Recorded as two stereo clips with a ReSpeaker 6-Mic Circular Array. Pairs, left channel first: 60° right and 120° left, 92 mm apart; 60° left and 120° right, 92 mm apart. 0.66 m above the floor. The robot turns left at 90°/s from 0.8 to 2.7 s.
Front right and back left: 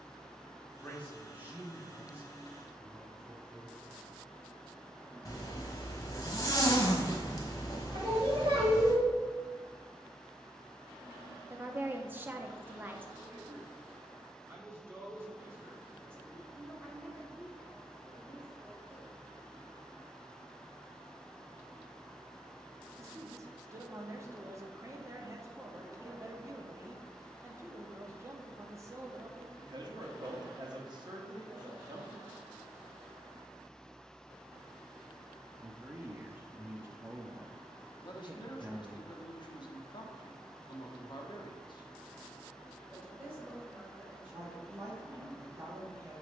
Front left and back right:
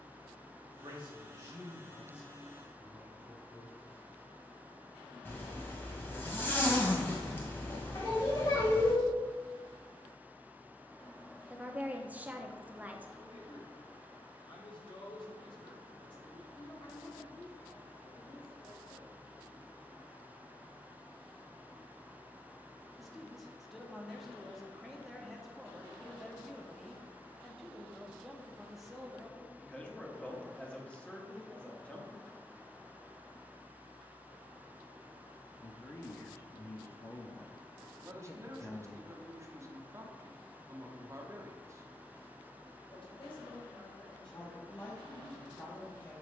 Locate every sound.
0.8 s a man speaking: 115° right, 1.8 m; by 3.8 s 75° left, 1.8 m
5.2 s a zipper: 10° right, 1.6 m
7.9 s singing: 100° left, 2.5 m
11.5 s a woman speaking: 175° left, 0.6 m
13.2 s a man speaking: 60° left, 1.6 m
16.5 s a woman speaking: 50° left, 3 m
23.0 s a man speaking: 150° left, 0.9 m
29.6 s a man speaking: 135° left, 1.1 m
35.6 s a man speaking: 80° left, 0.8 m
38.0 s a man speaking: 70° right, 0.9 m
42.9 s a woman speaking: 55° left, 2.5 m
44.3 s a woman speaking: 105° left, 1.1 m